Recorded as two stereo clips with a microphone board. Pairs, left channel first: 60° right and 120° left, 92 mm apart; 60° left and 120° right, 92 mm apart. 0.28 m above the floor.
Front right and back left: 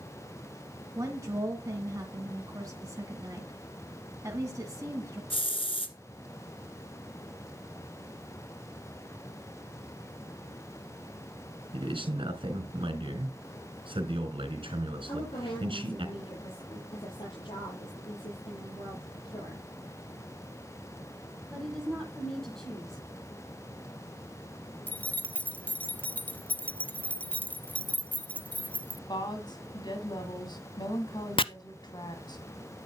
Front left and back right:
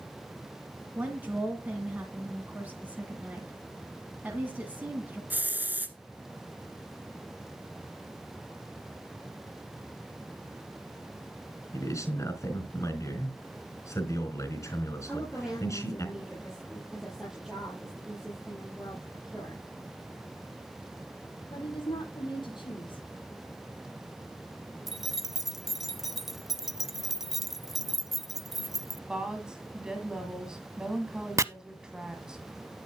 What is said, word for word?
One droll thing happened in the course of the second night. At least it seemed droll. It is nothing, my dear, said the old lady tremulously, oh, and she... Because of such a job is the easiest thing in the world to procure. But it is not for me to choose. Bogs, dead levels, melancholy desert tracts,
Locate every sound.
0.9 s a woman speaking: 170° left, 2 m
5.3 s a hiss: 50° right, 1.5 m
11.7 s a man speaking: 110° left, 3.5 m
15.1 s a woman speaking: 30° right, 6 m
21.5 s a woman speaking: 25° left, 8.5 m
24.9 s keys jangling: 40° right, 0.6 m
29.1 s a woman speaking: 40° right, 2 m
31.4 s chopping: 65° right, 0.6 m